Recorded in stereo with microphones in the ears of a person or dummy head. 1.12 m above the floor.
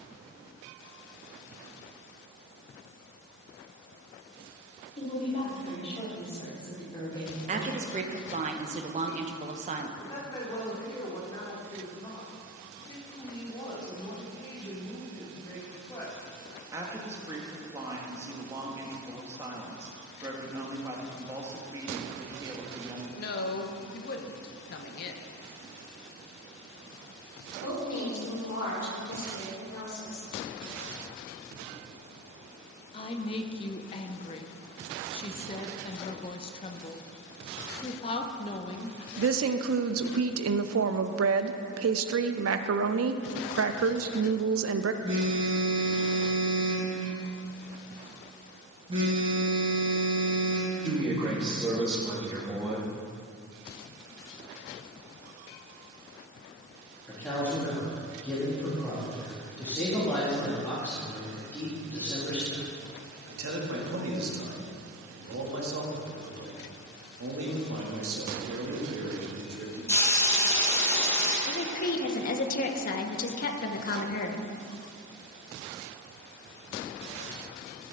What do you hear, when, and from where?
5.0 s a woman speaking: 40° left (ahead or behind), 2.5 m; by 7.9 s 20° left (ahead or behind), 3.5 m
7.5 s a woman speaking: 30° right (ahead or behind), 0.8 m
10.0 s a woman speaking: 20° left (ahead or behind), 2.5 m
16.7 s a woman speaking: 20° right (ahead or behind), 1.6 m
23.1 s a woman speaking: 55° left (ahead or behind), 1.0 m
27.6 s a woman speaking: 80° left, 4 m
32.9 s a woman speaking: 30° left (ahead or behind), 0.6 m
39.2 s a woman speaking: 85° right, 0.6 m
45.0 s a phone buzzing: 25° right (ahead or behind), 3 m
50.8 s a man speaking: 20° right (ahead or behind), 2.5 m
57.1 s a man speaking: 10° left (ahead or behind), 2 m
63.3 s a man speaking: 75° right (ahead or behind), 2.5 m
69.9 s a hiss: 20° left (ahead or behind), 1.6 m
71.5 s a woman speaking: 50° left (ahead or behind), 1.0 m